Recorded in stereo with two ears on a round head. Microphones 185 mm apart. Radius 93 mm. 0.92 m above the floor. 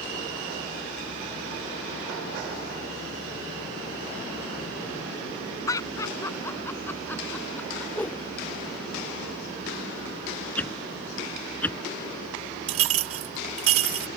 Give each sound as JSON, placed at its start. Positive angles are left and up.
{"t": 5.7, "sound": "laughter", "side_deg": 15}
{"t": 8.0, "sound": "a whoosh", "side_deg": 5}
{"t": 10.6, "sound": "a whoosh", "side_deg": 10}
{"t": 12.7, "sound": "a clink", "side_deg": -75}